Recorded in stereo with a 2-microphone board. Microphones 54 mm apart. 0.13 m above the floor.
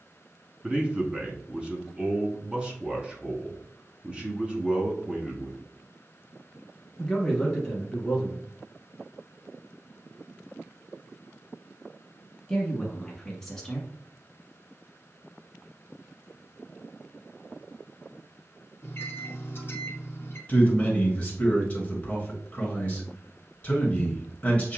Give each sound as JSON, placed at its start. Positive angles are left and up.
{"t": 0.6, "sound": "a man speaking", "side_deg": -20, "distance_m": 1.0}
{"t": 7.0, "sound": "a man speaking", "side_deg": 5, "distance_m": 1.1}
{"t": 12.5, "sound": "a woman speaking", "side_deg": 10, "distance_m": 1.2}
{"t": 18.8, "sound": "a microwave", "side_deg": 40, "distance_m": 1.4}
{"t": 20.5, "sound": "a man speaking", "side_deg": 20, "distance_m": 1.7}